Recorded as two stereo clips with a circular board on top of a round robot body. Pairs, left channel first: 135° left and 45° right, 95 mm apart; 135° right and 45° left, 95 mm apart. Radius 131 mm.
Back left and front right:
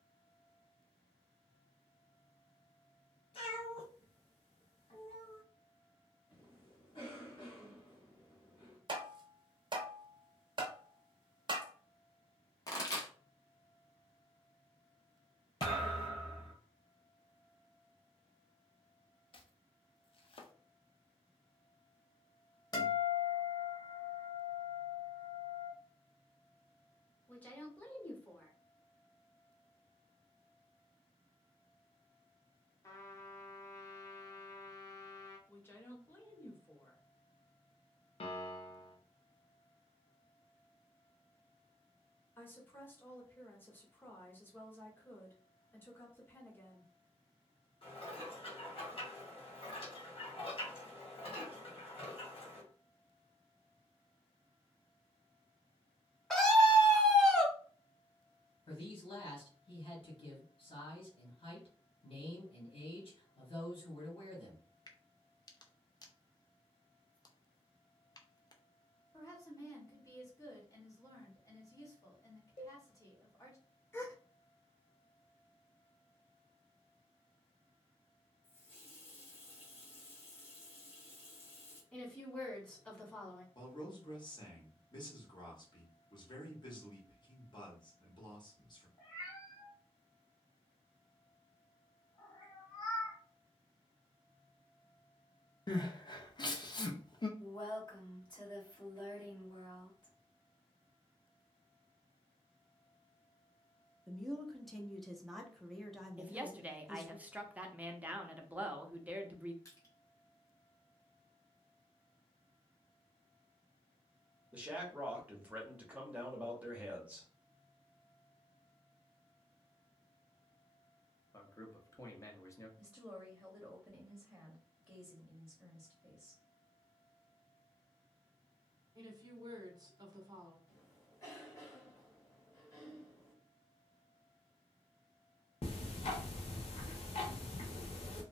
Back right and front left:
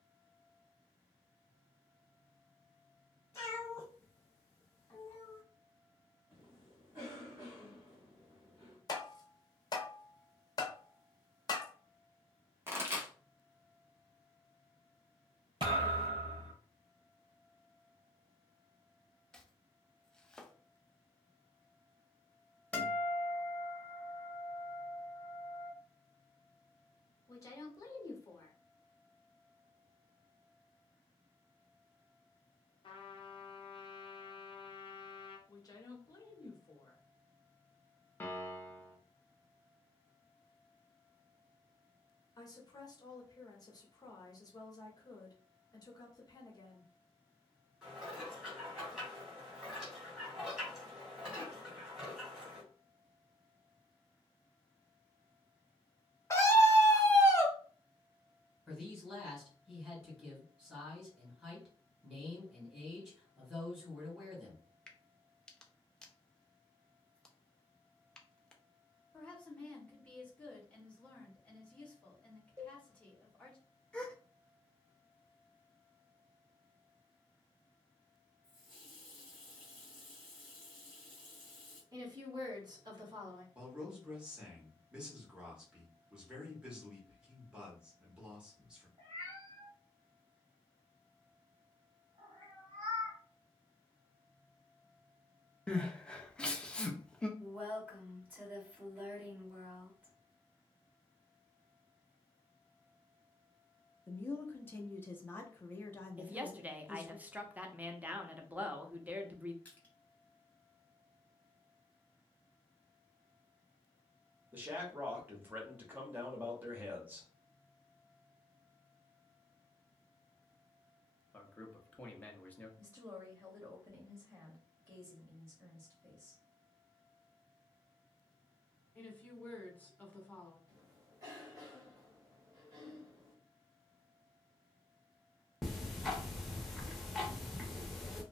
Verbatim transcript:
Which I don't blame you for. Which I don't blame you for. I suppressed all appearance of surprise as well as I could, and took up the pen again. For these last, he had to give size and height, name and age of those who were to wear them. Perhaps a man could be as good and as learned and as useful in the capacity of art. In a few words of the following. While Rosebreast sang, Missus Grosby was very busily picking buds and blossoms from Welcome to the flirting world. The mule continued his not career down the If yesterday I'd have struck that man down at a blow who dared to breathe. The shack rocked and threatened to come down about their heads. A group of twenty men was near. Mister Lorry held it open in his hand, gazing in his earnest face. In a few words of the following.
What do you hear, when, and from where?
3.3 s a cat meowing: 165° left, 1.1 m
6.3 s a cough: 110° left, 1.9 m
8.9 s tapping: 85° right, 0.6 m
12.7 s a pop: 100° left, 1.1 m
15.6 s a thud: 85° left, 0.6 m
19.3 s chopping: 145° left, 0.5 m
22.7 s a guitar: 155° left, 1.3 m
27.3 s a woman speaking: 165° right, 1.3 m
32.8 s a trumpet: 165° right, 0.8 m
35.5 s a woman speaking: 170° right, 1.2 m
38.2 s a piano: 155° left, 0.5 m
42.4 s a woman speaking: 165° right, 1.2 m
47.8 s dishes clattering: 125° left, 1.7 m
56.3 s a scream: 145° right, 1.3 m
58.7 s a man speaking: 125° left, 1.9 m
64.9 s a crack: 145° left, 0.7 m
69.1 s a woman speaking: 155° left, 1.6 m
72.6 s a cowbell: 105° left, 0.9 m
73.9 s a gasp: 160° left, 0.9 m
78.4 s a running tap: 125° left, 1.7 m
81.9 s a woman speaking: 60° left, 1.7 m
83.5 s a man speaking: 125° left, 1.5 m
89.0 s a cat meowing: 80° left, 1.3 m
95.7 s crying: 150° left, 0.6 m
97.4 s a woman speaking: 115° left, 1.9 m
104.1 s a woman speaking: 140° right, 0.7 m
106.2 s a woman speaking: straight ahead, 0.7 m
109.7 s crushing: 165° left, 1.6 m
114.5 s a man speaking: 5° left, 1.0 m
121.3 s a man speaking: 165° left, 0.9 m
122.8 s a woman speaking: 20° left, 1.3 m
128.9 s a woman speaking: 70° right, 1.1 m
130.7 s a cough: 85° left, 1.9 m
135.6 s ticking: 135° left, 0.7 m